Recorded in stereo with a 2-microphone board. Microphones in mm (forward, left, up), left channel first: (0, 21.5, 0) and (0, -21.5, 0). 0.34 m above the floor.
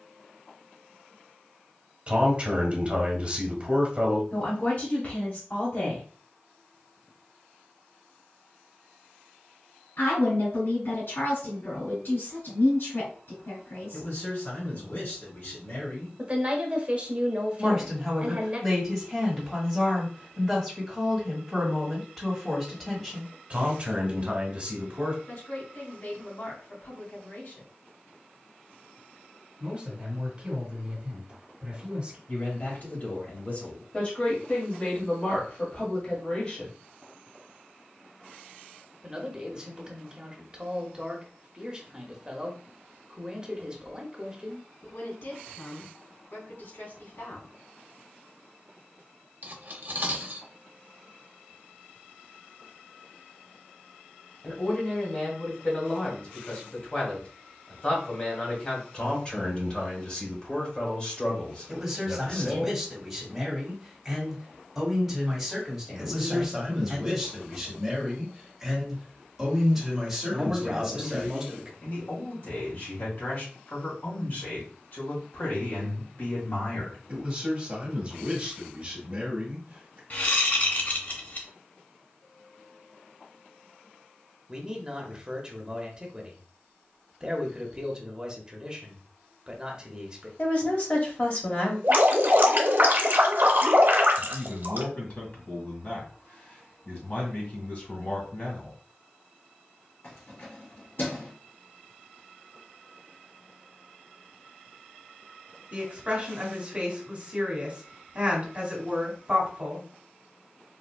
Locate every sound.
2.1 s a man speaking: 30° right (ahead or behind), 1.3 m
4.3 s a woman speaking: 50° left (ahead or behind), 1.3 m
10.0 s a woman speaking: 70° left (ahead or behind), 2.5 m
13.9 s a man speaking: 65° left (ahead or behind), 2.5 m
16.2 s a woman speaking: 30° right (ahead or behind), 1.0 m
17.6 s a woman speaking: 5° left (ahead or behind), 1.8 m
23.5 s a man speaking: 30° right (ahead or behind), 1.3 m
25.3 s a woman speaking: 65° left (ahead or behind), 2.5 m
29.6 s a man speaking: 20° right (ahead or behind), 2 m
32.3 s a man speaking: 45° left (ahead or behind), 1.7 m
33.9 s a woman speaking: 35° left (ahead or behind), 1.7 m
39.0 s a man speaking: 20° right (ahead or behind), 1.0 m
44.8 s a woman speaking: 60° left (ahead or behind), 2.5 m
49.4 s cutlery clinking: 45° right (ahead or behind), 0.6 m
54.4 s a man speaking: 35° left (ahead or behind), 1.7 m
58.9 s a man speaking: 25° left (ahead or behind), 1.6 m
61.7 s a man speaking: 5° right (ahead or behind), 1.8 m
66.0 s a man speaking: 5° right (ahead or behind), 1.7 m
70.3 s a man speaking: 15° right (ahead or behind), 1.3 m
71.8 s a man speaking: 55° left (ahead or behind), 2.5 m
77.1 s a man speaking: 15° right (ahead or behind), 1.4 m
80.1 s a whoosh: 50° left (ahead or behind), 0.9 m
84.5 s a man speaking: 20° right (ahead or behind), 0.9 m
90.4 s a woman speaking: 45° left (ahead or behind), 1.2 m
91.8 s dripping: 55° right (ahead or behind), 0.8 m
94.2 s a man speaking: 40° left (ahead or behind), 1.9 m
100.0 s keys jangling: 60° left (ahead or behind), 2.0 m
105.7 s a woman speaking: 30° right (ahead or behind), 1.4 m